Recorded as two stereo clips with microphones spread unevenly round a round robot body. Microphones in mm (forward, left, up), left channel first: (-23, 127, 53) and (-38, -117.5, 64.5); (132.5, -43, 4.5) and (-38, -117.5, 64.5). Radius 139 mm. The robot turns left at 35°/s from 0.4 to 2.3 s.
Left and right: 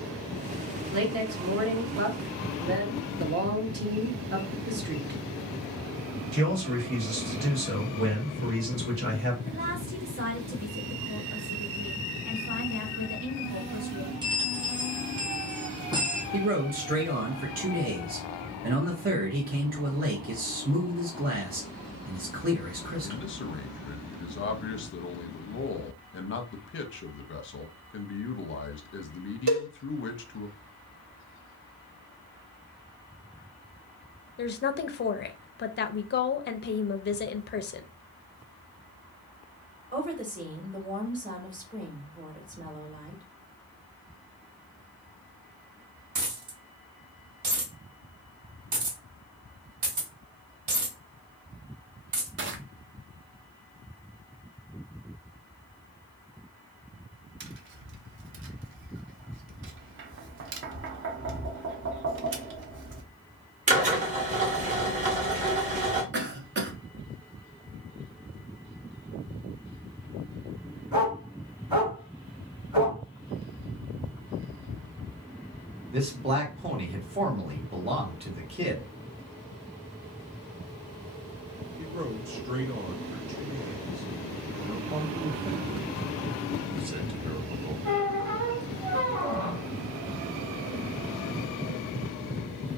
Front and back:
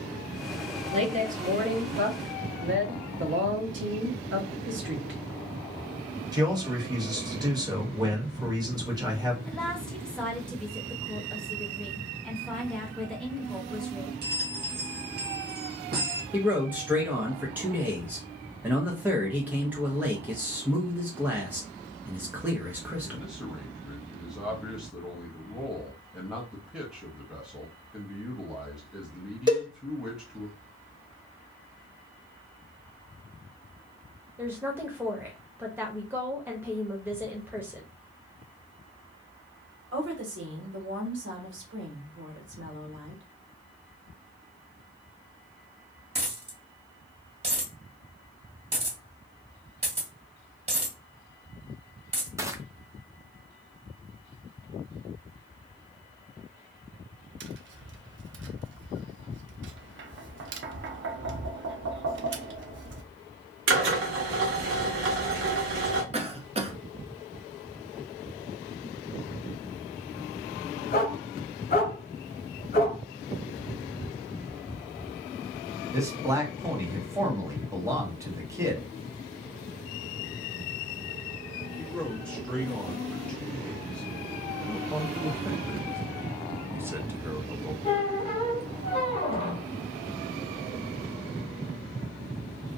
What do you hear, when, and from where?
0.9 s a woman speaking: 85° right, 0.9 m; by 5.2 s 135° right, 0.9 m
6.3 s a man speaking: 75° right, 1.4 m
9.4 s a woman speaking: 50° right, 1.3 m
14.2 s a bell: 155° right, 0.9 m
16.3 s a man speaking: 60° right, 0.8 m
23.0 s a man speaking: 100° left, 0.6 m
29.5 s a cowbell: 85° right, 1.1 m
34.4 s a woman speaking: 110° left, 0.5 m
39.9 s a woman speaking: 145° right, 1.3 m
46.1 s a dropped coin: 100° right, 1.6 m
52.4 s crushing: 65° right, 0.6 m
57.4 s tapping: 140° right, 0.5 m
63.7 s a drill: 155° right, 0.8 m
66.1 s a cough: 90° right, 0.8 m
70.9 s a dog barking: 20° right, 1.5 m
75.9 s a man speaking: 60° right, 1.1 m
81.8 s a man speaking: 55° right, 0.9 m
84.9 s a man speaking: 50° right, 0.5 m
87.8 s a squeak: 40° right, 1.2 m